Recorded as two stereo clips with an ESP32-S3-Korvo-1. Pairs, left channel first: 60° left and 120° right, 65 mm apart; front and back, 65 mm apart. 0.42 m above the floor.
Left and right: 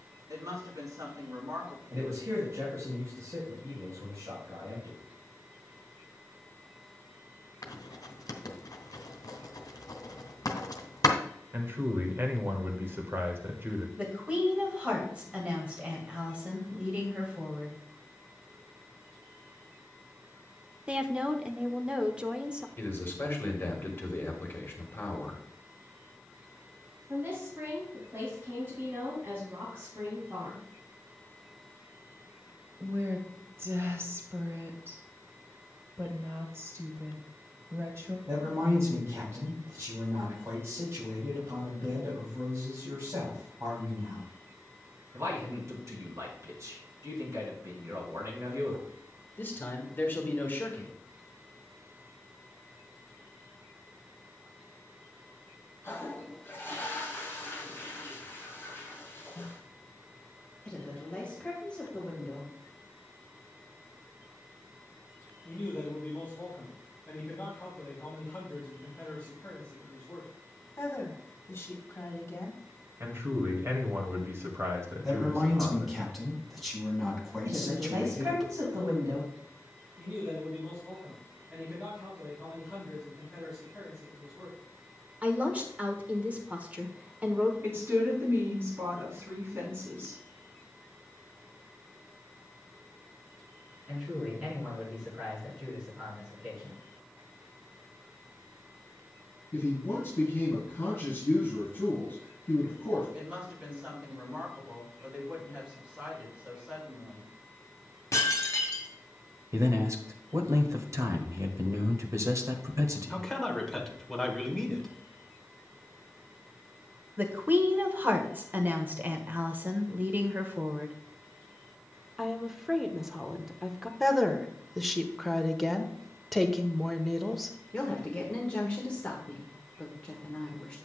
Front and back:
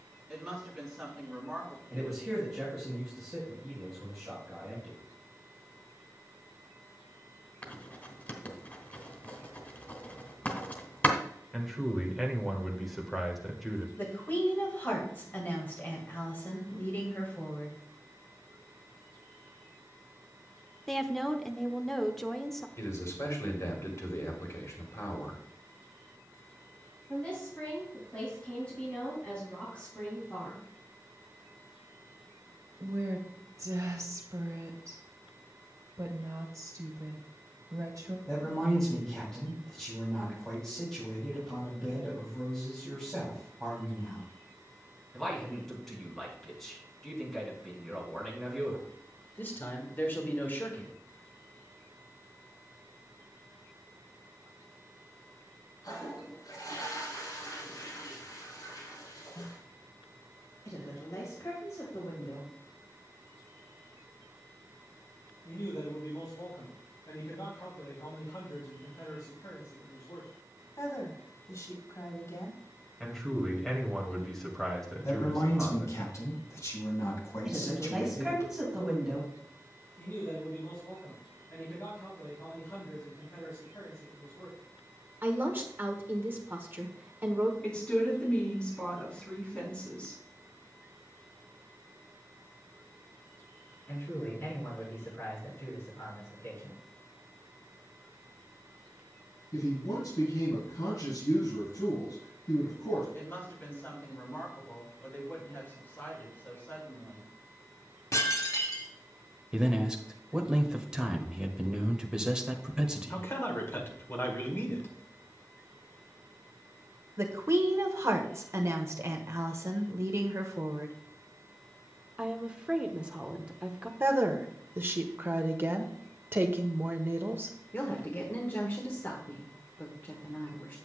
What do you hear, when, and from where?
0.3 s a woman speaking: 100° right, 4.5 m
1.9 s a man speaking: 95° right, 3 m
7.6 s writing: 65° left, 1.1 m
11.5 s a man speaking: 90° right, 1.3 m
14.0 s a woman speaking: 55° right, 2.5 m
20.9 s a woman speaking: 80° right, 0.8 m
22.8 s a man speaking: 15° left, 2 m
27.1 s a woman speaking: 70° right, 3 m
32.8 s a woman speaking: 160° right, 1.7 m
38.3 s a man speaking: 80° right, 3.5 m
45.1 s a man speaking: 85° right, 4 m
49.4 s a man speaking: 30° left, 1.4 m
55.8 s a toilet flushing: 5° left, 5 m
60.6 s a woman speaking: 10° right, 2.5 m
65.5 s a man speaking: straight ahead, 2 m
70.8 s a woman speaking: 15° left, 3 m
73.0 s a man speaking: 85° right, 2.5 m
75.0 s a man speaking: 30° right, 3.5 m
77.5 s a woman speaking: 100° right, 3 m
80.0 s a man speaking: 45° right, 4 m
85.2 s a woman speaking: 170° right, 1.4 m
87.6 s a woman speaking: 70° right, 4.5 m
93.9 s a man speaking: 50° right, 5.5 m
99.5 s a man speaking: 5° left, 4 m
103.1 s a woman speaking: 50° right, 4.5 m
108.1 s dishes clattering: 25° left, 1.5 m
109.5 s a man speaking: 105° right, 1.3 m
113.1 s a man speaking: 20° right, 1.6 m
117.2 s a woman speaking: 170° right, 1.1 m
122.2 s a woman speaking: 165° left, 0.8 m
124.0 s a woman speaking: 150° left, 1.0 m
127.7 s a woman speaking: straight ahead, 1.2 m